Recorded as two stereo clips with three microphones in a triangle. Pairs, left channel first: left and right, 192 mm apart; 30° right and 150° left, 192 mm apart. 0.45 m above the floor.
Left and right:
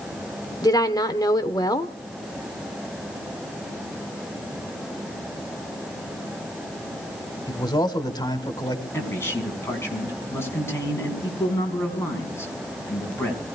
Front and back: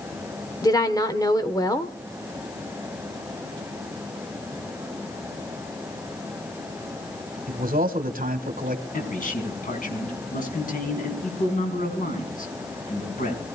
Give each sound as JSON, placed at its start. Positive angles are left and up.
{"t": 0.6, "sound": "a woman speaking", "azimuth_deg": 30, "distance_m": 1.2}
{"t": 7.5, "sound": "a man speaking", "azimuth_deg": 150, "distance_m": 1.9}
{"t": 8.9, "sound": "a man speaking", "azimuth_deg": 15, "distance_m": 5.0}